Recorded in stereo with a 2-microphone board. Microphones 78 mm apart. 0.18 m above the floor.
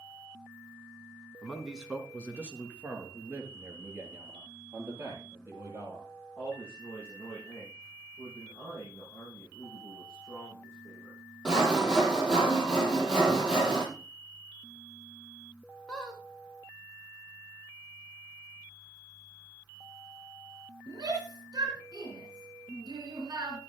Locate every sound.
1.4 s a man speaking: 5° right (ahead or behind), 1.7 m; by 6.1 s 35° right (ahead or behind), 5.5 m
6.4 s a man speaking: 15° left (ahead or behind), 6 m
11.4 s sawing: 10° right (ahead or behind), 2.5 m
15.9 s a squeak: 5° left (ahead or behind), 3 m
20.9 s a shout: 55° right (ahead or behind), 2 m